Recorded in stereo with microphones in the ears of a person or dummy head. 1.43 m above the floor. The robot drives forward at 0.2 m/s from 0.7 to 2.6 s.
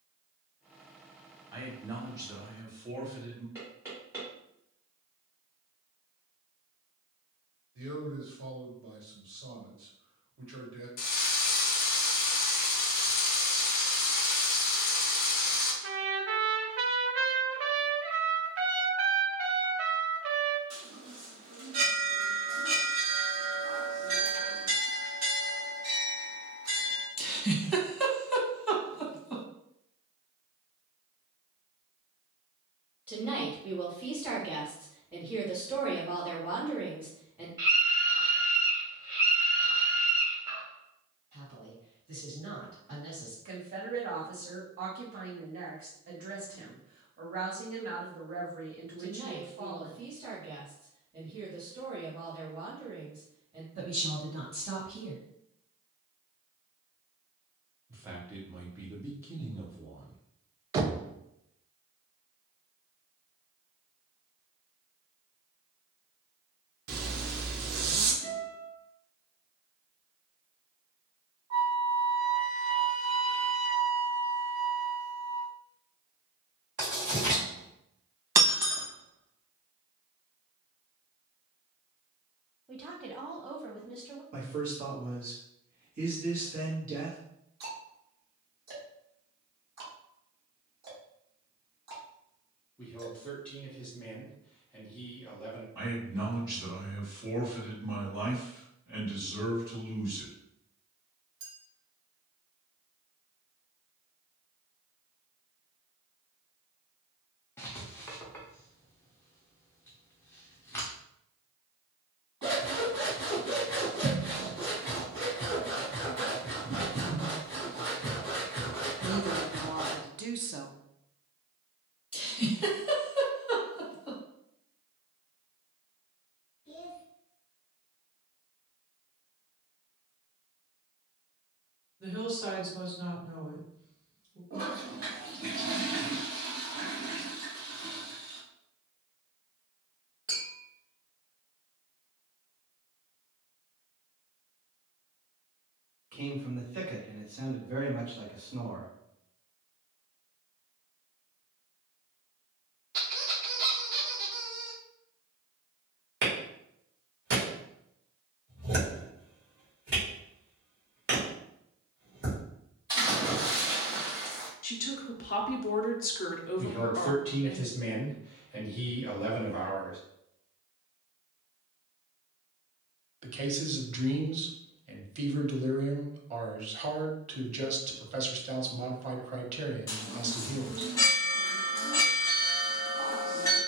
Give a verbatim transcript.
I acknowledge that I have forfeited. The ode is followed by some sonnets, which are dead. Tonight we will feast our guests and hear the story of all their wanderings and... Happily, this is not a necessary. Confederate officer occupying the next addressed him, arousing him out of the reverie into which he had fallen. Tonight we will feast our guests and hear the story of all their wanderings and... But Michal did not stop here. In fact, it might be the beginning of one. We talked it all over with Mister W- My first thought was, is this then death? We held thirteen of his men, and he eleven. I acknowledge that I have forfeited my life and deserve to lose it. So. The hillsides must not know it. Came from the thicket, and it sounded very much like a snore. She took her poppy-bordered skirt over we her arm. We held thirteen of his men, and he eleven of ours. The cases of dreams and fever delirium are as hard to adjust to Professor Stout's modified criterion as to healers.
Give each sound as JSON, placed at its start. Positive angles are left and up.
{"t": 1.5, "sound": "a man speaking", "side_deg": -20, "distance_m": 0.9}
{"t": 3.5, "sound": "knocking", "side_deg": -15, "distance_m": 1.4}
{"t": 7.8, "sound": "a man speaking", "side_deg": -75, "distance_m": 1.3}
{"t": 11.0, "sound": "a drill", "side_deg": 45, "distance_m": 0.5}
{"t": 15.8, "sound": "a trumpet", "side_deg": -80, "distance_m": 0.5}
{"t": 20.7, "sound": "a chime", "side_deg": -80, "distance_m": 1.1}
{"t": 27.2, "sound": "a giggle", "side_deg": -5, "distance_m": 0.8}
{"t": 33.1, "sound": "a woman speaking", "side_deg": -5, "distance_m": 1.2}
{"t": 37.6, "sound": "a scream", "side_deg": -15, "distance_m": 0.8}
{"t": 41.3, "sound": "a woman speaking", "side_deg": -55, "distance_m": 2.0}
{"t": 43.5, "sound": "a woman speaking", "side_deg": -50, "distance_m": 1.0}
{"t": 49.0, "sound": "a woman speaking", "side_deg": -25, "distance_m": 1.1}
{"t": 53.8, "sound": "a woman speaking", "side_deg": -55, "distance_m": 2.0}
{"t": 57.9, "sound": "a man speaking", "side_deg": -15, "distance_m": 0.9}
{"t": 60.7, "sound": "knocking", "side_deg": -25, "distance_m": 0.5}
{"t": 66.9, "sound": "a zipper", "side_deg": -60, "distance_m": 0.7}
{"t": 68.2, "sound": "a guitar", "side_deg": -35, "distance_m": 1.1}
{"t": 71.5, "sound": "a flute", "side_deg": -25, "distance_m": 0.9}
{"t": 76.8, "sound": "writing", "side_deg": -35, "distance_m": 1.9}
{"t": 78.3, "sound": "breaking glass", "side_deg": -20, "distance_m": 0.8}
{"t": 82.7, "sound": "a woman speaking", "side_deg": -15, "distance_m": 0.6}
{"t": 84.3, "sound": "a man speaking", "side_deg": -45, "distance_m": 1.2}
{"t": 87.6, "sound": "ticking", "side_deg": -55, "distance_m": 1.2}
{"t": 92.8, "sound": "a man speaking", "side_deg": 10, "distance_m": 1.2}
{"t": 95.8, "sound": "a man speaking", "side_deg": -20, "distance_m": 1.7}
{"t": 101.4, "sound": "a clink", "side_deg": -45, "distance_m": 1.3}
{"t": 107.6, "sound": "writing", "side_deg": 15, "distance_m": 0.7}
{"t": 112.4, "sound": "scissors", "side_deg": -30, "distance_m": 1.6}
{"t": 119.0, "sound": "a woman speaking", "side_deg": -60, "distance_m": 0.5}
{"t": 122.1, "sound": "a giggle", "side_deg": -5, "distance_m": 1.5}
{"t": 126.7, "sound": "a child speaking", "side_deg": 35, "distance_m": 0.9}
{"t": 132.0, "sound": "a woman speaking", "side_deg": -15, "distance_m": 1.5}
{"t": 134.5, "sound": "a toilet flushing", "side_deg": -45, "distance_m": 1.2}
{"t": 140.3, "sound": "tapping", "side_deg": -15, "distance_m": 1.3}
{"t": 146.1, "sound": "a man speaking", "side_deg": -50, "distance_m": 1.2}
{"t": 152.9, "sound": "a squeak", "side_deg": -50, "distance_m": 0.8}
{"t": 156.2, "sound": "a clap", "side_deg": -65, "distance_m": 1.4}
{"t": 162.9, "sound": "a splash", "side_deg": -20, "distance_m": 1.2}
{"t": 164.6, "sound": "a woman speaking", "side_deg": 50, "distance_m": 0.5}
{"t": 166.6, "sound": "a man speaking", "side_deg": -45, "distance_m": 1.7}
{"t": 173.2, "sound": "a man speaking", "side_deg": -40, "distance_m": 0.9}
{"t": 179.9, "sound": "a chime", "side_deg": 20, "distance_m": 0.8}